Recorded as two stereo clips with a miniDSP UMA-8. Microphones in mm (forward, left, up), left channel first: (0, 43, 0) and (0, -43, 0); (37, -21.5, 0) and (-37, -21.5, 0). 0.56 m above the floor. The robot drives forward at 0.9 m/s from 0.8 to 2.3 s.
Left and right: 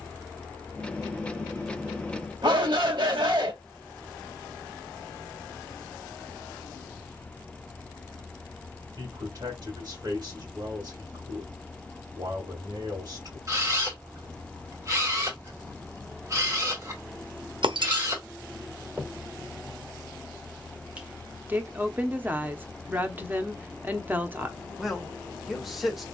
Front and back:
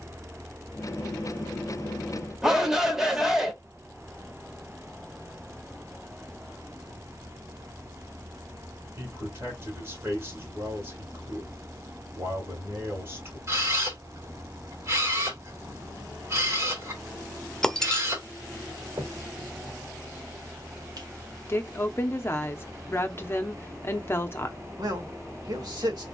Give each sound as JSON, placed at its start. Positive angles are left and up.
{"t": 2.4, "sound": "a shout", "azimuth_deg": -95, "distance_m": 1.8}
{"t": 9.0, "sound": "a man speaking", "azimuth_deg": -125, "distance_m": 3.0}
{"t": 13.5, "sound": "a camera shutter", "azimuth_deg": -130, "distance_m": 2.5}
{"t": 17.6, "sound": "breaking glass", "azimuth_deg": -80, "distance_m": 0.9}
{"t": 19.0, "sound": "a finger snap", "azimuth_deg": -160, "distance_m": 1.3}
{"t": 21.5, "sound": "a woman speaking", "azimuth_deg": -35, "distance_m": 0.8}
{"t": 24.8, "sound": "a man speaking", "azimuth_deg": -175, "distance_m": 1.5}